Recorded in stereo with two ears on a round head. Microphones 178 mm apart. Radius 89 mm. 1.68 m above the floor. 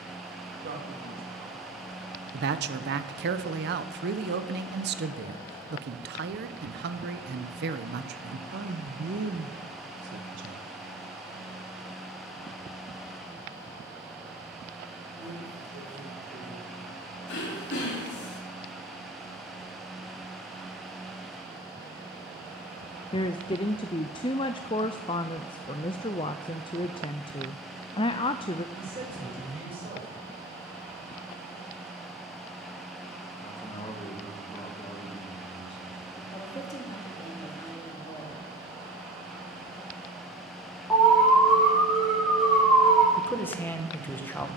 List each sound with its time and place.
0.6 s a man speaking: 55° right (ahead or behind), 2.5 m
2.3 s a woman speaking: 60° right (ahead or behind), 1.1 m
8.5 s a man speaking: 65° right (ahead or behind), 1.2 m
15.2 s a drawer: 70° right (ahead or behind), 5.5 m
17.3 s throat clearing: 60° left (ahead or behind), 3.5 m
23.1 s a woman speaking: 25° left (ahead or behind), 0.5 m
28.8 s a man speaking: 30° right (ahead or behind), 8 m
33.4 s a man speaking: 25° left (ahead or behind), 2.5 m
36.3 s a woman speaking: 20° left (ahead or behind), 3.5 m
40.9 s an alarm: centre (ahead or behind), 6.5 m
43.2 s a man speaking: 10° left (ahead or behind), 1.6 m